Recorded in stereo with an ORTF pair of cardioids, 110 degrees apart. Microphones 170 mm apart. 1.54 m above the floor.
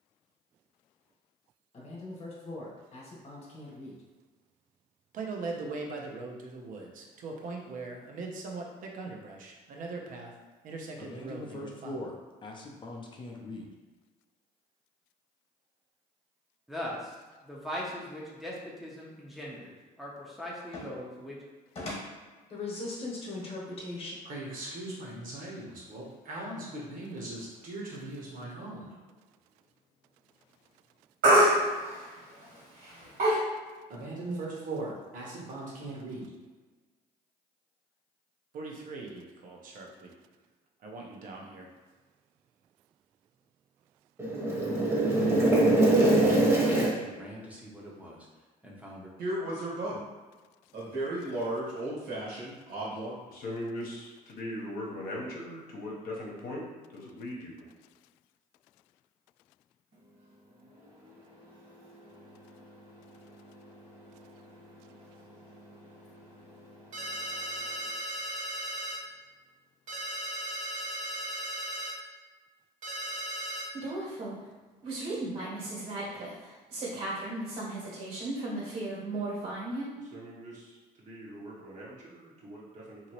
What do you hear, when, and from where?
1.7 s a man speaking: 40° left, 1.2 m
5.1 s a man speaking: 55° right, 0.7 m
11.0 s a man speaking: 30° left, 0.6 m
16.7 s a man speaking: straight ahead, 0.7 m
20.7 s a cupboard door: 35° left, 1.2 m
22.5 s a woman speaking: 35° left, 1.1 m
24.2 s a man speaking: 60° right, 1.2 m
31.2 s a baby crying: 70° right, 1.5 m
33.9 s a man speaking: 55° right, 1.1 m
38.5 s a man speaking: 60° right, 0.7 m
44.2 s boiling: 15° right, 1.0 m
47.0 s a man speaking: 10° right, 0.7 m
49.2 s a man speaking: 65° right, 1.5 m
53.3 s a man speaking: 65° left, 0.9 m
59.9 s a microwave: 40° right, 1.3 m
66.9 s a ringtone: 50° right, 1.3 m
73.7 s a woman speaking: 65° right, 1.4 m
80.0 s a man speaking: 50° right, 0.9 m